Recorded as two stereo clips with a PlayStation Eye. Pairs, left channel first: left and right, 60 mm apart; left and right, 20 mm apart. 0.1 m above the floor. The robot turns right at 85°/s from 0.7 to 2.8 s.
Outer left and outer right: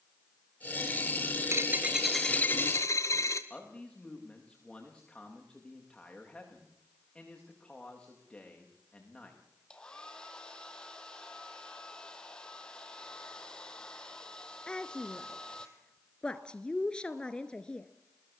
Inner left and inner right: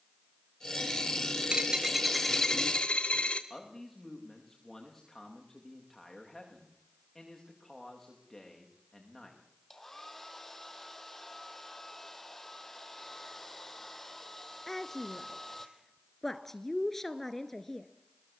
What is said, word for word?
Of these movements, one is common to the entire heaven, and is the cause of day and night. As you like, but you shall not enter here.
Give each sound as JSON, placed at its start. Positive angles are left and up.
{"t": 1.4, "sound": "a dropped coin", "azimuth_deg": -55, "distance_m": 2.5}
{"t": 3.5, "sound": "a man speaking", "side_deg": 20, "distance_m": 9.5}
{"t": 9.7, "sound": "a hair dryer", "side_deg": 15, "distance_m": 2.5}
{"t": 14.7, "sound": "a woman speaking", "side_deg": 15, "distance_m": 1.7}